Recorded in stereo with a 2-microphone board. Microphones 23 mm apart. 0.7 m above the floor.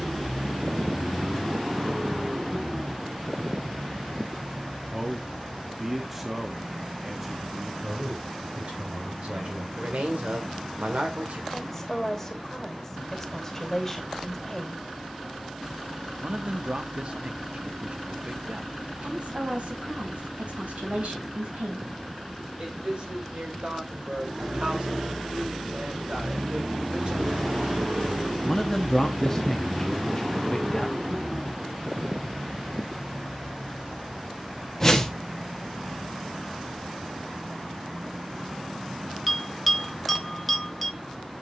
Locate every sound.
4.9 s a man speaking: 10° right (ahead or behind), 1.1 m
7.8 s a man speaking: 60° right (ahead or behind), 3.5 m
9.8 s a man speaking: 75° right (ahead or behind), 2 m
11.5 s a woman speaking: 10° left (ahead or behind), 2.5 m
16.2 s a man speaking: 50° right (ahead or behind), 0.9 m
19.0 s a woman speaking: 70° right (ahead or behind), 4 m
22.6 s a woman speaking: 50° right (ahead or behind), 2.5 m
28.4 s a man speaking: 15° left (ahead or behind), 1.1 m
34.8 s a whoosh: 15° left (ahead or behind), 1.3 m
39.3 s a bell: centre (ahead or behind), 1.1 m